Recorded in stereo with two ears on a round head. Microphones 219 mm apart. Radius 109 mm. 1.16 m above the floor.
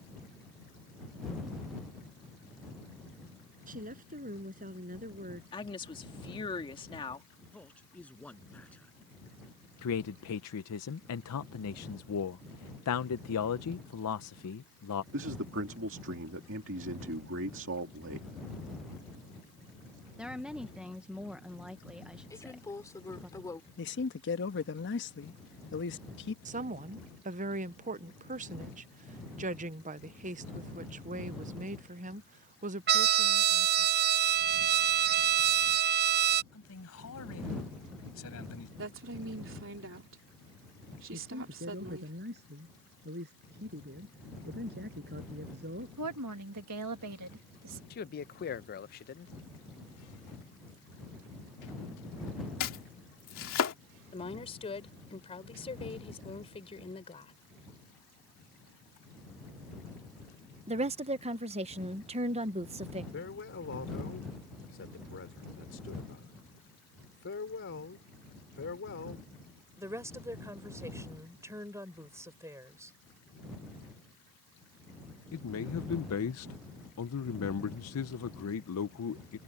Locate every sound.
3.7 s a woman speaking: 35° right (ahead or behind)
5.5 s a woman speaking: 20° left (ahead or behind)
7.5 s a man speaking: 5° left (ahead or behind)
9.8 s a man speaking: 65° left (ahead or behind)
15.1 s a man speaking: 55° right (ahead or behind)
20.2 s a woman speaking: 5° right (ahead or behind)
22.3 s a woman speaking: 15° left (ahead or behind)
23.8 s a man speaking: 50° left (ahead or behind)
26.4 s a woman speaking: 30° right (ahead or behind)
32.9 s a trumpet: 40° right (ahead or behind)
36.5 s a man speaking: 65° left (ahead or behind)
38.8 s a woman speaking: 55° right (ahead or behind)
41.1 s a man speaking: 45° right (ahead or behind)
46.0 s a woman speaking: 75° right (ahead or behind)
47.9 s a man speaking: 40° left (ahead or behind)
52.6 s chopping: 60° left (ahead or behind)
54.1 s a woman speaking: 25° left (ahead or behind)
60.7 s a woman speaking: 25° right (ahead or behind)
63.1 s a man speaking: 50° left (ahead or behind)
69.8 s a woman speaking: 10° right (ahead or behind)
75.3 s a man speaking: 65° left (ahead or behind)